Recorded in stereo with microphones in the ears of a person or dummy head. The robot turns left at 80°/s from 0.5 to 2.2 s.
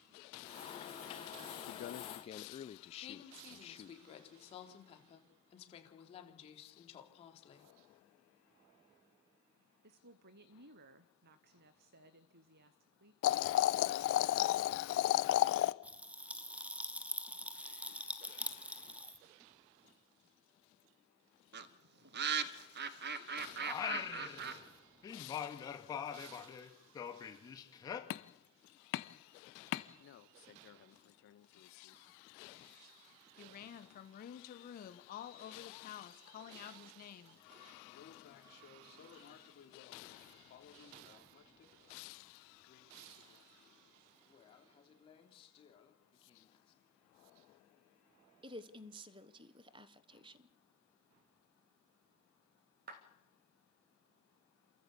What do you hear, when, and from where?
1.6 s a man speaking: 85° left, 0.7 m; by 4.0 s 35° left, 0.7 m
3.0 s a woman speaking: 30° left (ahead or behind), 4 m
9.8 s a woman speaking: 55° right (ahead or behind), 0.8 m
13.2 s boiling: 70° left (ahead or behind), 0.8 m
15.8 s a pop: 10° right (ahead or behind), 1.4 m
21.5 s a bird: 55° right (ahead or behind), 1.1 m
23.6 s singing: 20° left (ahead or behind), 2 m
28.1 s hammering: 60° left (ahead or behind), 1.1 m
30.0 s a man speaking: 60° left (ahead or behind), 1.1 m
33.4 s a woman speaking: 50° left (ahead or behind), 1.3 m
37.9 s a man speaking: 55° left (ahead or behind), 4 m
44.2 s a man speaking: 30° left (ahead or behind), 3.5 m
48.4 s a woman speaking: 25° right (ahead or behind), 1.3 m
52.9 s a clap: 50° right (ahead or behind), 2 m